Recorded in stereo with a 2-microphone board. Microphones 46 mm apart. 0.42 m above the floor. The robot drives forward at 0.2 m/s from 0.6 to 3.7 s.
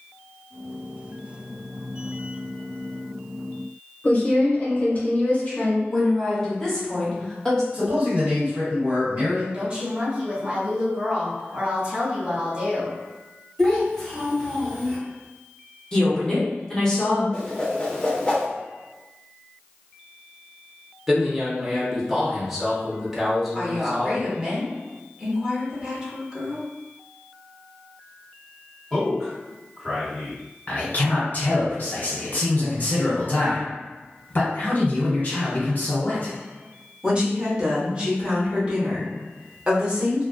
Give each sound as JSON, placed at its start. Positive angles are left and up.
{"t": 4.0, "sound": "a woman speaking", "side_deg": 40, "distance_m": 1.2}
{"t": 5.9, "sound": "a woman speaking", "side_deg": 10, "distance_m": 0.8}
{"t": 7.7, "sound": "a man speaking", "side_deg": -35, "distance_m": 1.8}
{"t": 9.5, "sound": "a woman speaking", "side_deg": -25, "distance_m": 1.0}
{"t": 13.6, "sound": "a child speaking", "side_deg": 15, "distance_m": 0.9}
{"t": 15.9, "sound": "a woman speaking", "side_deg": 15, "distance_m": 0.9}
{"t": 17.3, "sound": "a whoosh", "side_deg": 20, "distance_m": 0.5}
{"t": 21.1, "sound": "a man speaking", "side_deg": -10, "distance_m": 0.8}
{"t": 23.6, "sound": "a woman speaking", "side_deg": -20, "distance_m": 1.0}
{"t": 28.9, "sound": "a man speaking", "side_deg": 0, "distance_m": 1.5}
{"t": 30.7, "sound": "a man speaking", "side_deg": 45, "distance_m": 1.3}
{"t": 37.0, "sound": "a woman speaking", "side_deg": -25, "distance_m": 1.0}